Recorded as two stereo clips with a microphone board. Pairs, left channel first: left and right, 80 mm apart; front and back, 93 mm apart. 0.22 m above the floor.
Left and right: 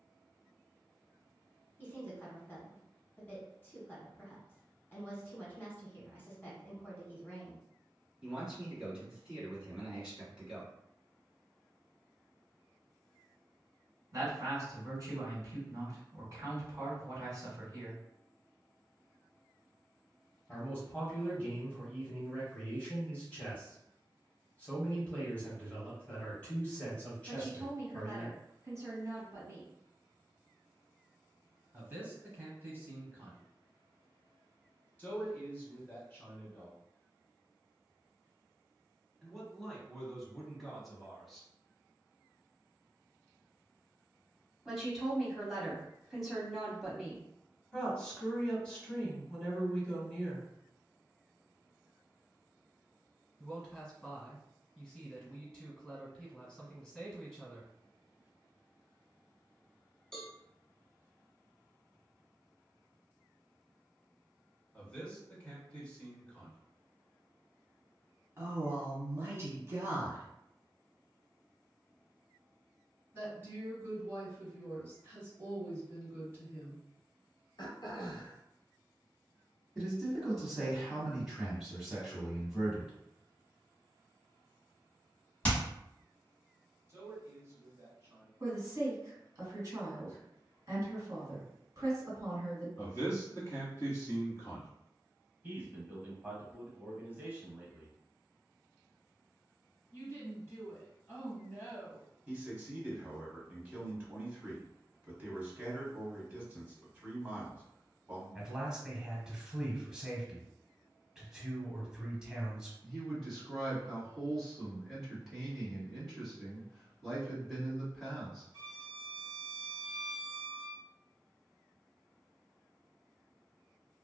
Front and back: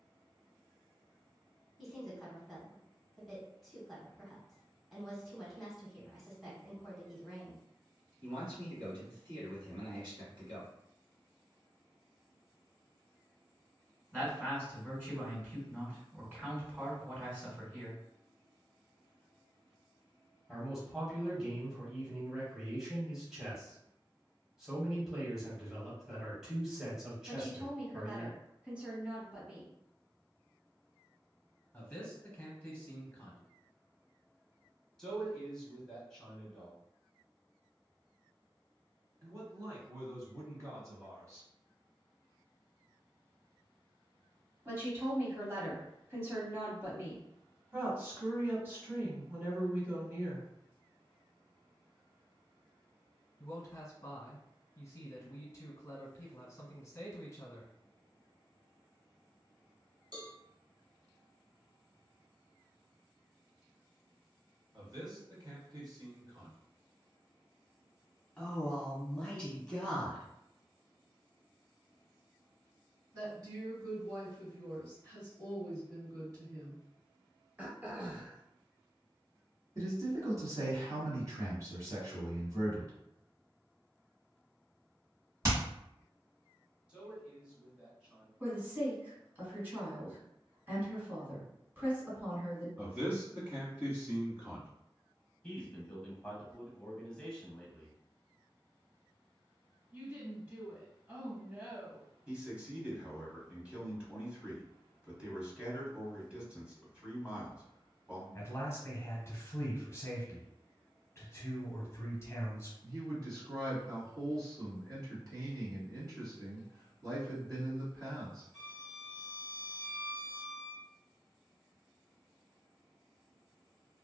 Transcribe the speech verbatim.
He seems a clever fellow. A bit too clever, perhaps. And was too much master here, I suspect, in Kordagi's reign. He wants me to go to the theater with him, and I expect to go. That fast to virtue I impute not, or count part of what I suffer here. Our most popular game for evening recreation is chess. So many players have developed that our two sets of chessmen... But you told me her letter concerned none but me. Of this the Count seemed conscious. So it is with that china doll. And what like were those wooden gods of ours? But she told me her letter concerned none but me. Trout scurry upstream whenever we go near. You won't pass by. You see that we two clever people have something to say to each other. Of this the Count seemed conscious. Oh, almighty God! That dear good wife of yours has always been good to him. It is difficult to say how many tramps are sexually inverted. So it is with that china. For the sake of her child and her father, press upon her the... Of this the Count seemed conscious. He's been building quite the political organization lately. You didn't do it. Oh no. He succeeded, however, in killing twenty-three, but they were scattered over a distance of three miles. While at last they had to flee for safety to two or three towns. He would describe how wholesome, entertaining, and interesting life had been in the past.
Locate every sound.
1.8 s a woman speaking: 95° left, 1.3 m
8.2 s a man speaking: 170° right, 1.8 m
14.1 s a man speaking: 125° right, 1.9 m
20.5 s a man speaking: 110° left, 1.2 m
27.3 s a woman speaking: 110° right, 1.5 m
31.7 s a man speaking: 60° right, 1.1 m
35.0 s a man speaking: 75° left, 1.2 m
39.2 s a man speaking: straight behind, 1.3 m
44.6 s a woman speaking: 170° right, 1.1 m
47.7 s a woman speaking: 150° left, 1.2 m
53.4 s a man speaking: straight ahead, 1.2 m
60.1 s a cowbell: 170° left, 0.9 m
64.7 s a man speaking: 160° left, 1.6 m
68.4 s a man speaking: 75° right, 1.2 m
73.1 s a woman speaking: 145° right, 2.0 m
77.6 s throat clearing: 105° left, 0.6 m
79.8 s a man speaking: 175° right, 1.8 m
85.4 s hammering: 150° left, 1.4 m
86.9 s a man speaking: 110° right, 1.2 m
88.4 s a woman speaking: 120° right, 1.5 m
92.8 s a man speaking: 125° left, 1.6 m
95.4 s a man speaking: 60° right, 1.0 m
99.9 s a woman speaking: 125° left, 1.9 m
102.3 s a man speaking: 120° right, 1.1 m
108.3 s a man speaking: 20° right, 1.0 m
112.8 s a man speaking: 175° right, 1.6 m
118.5 s a violin: 95° right, 1.2 m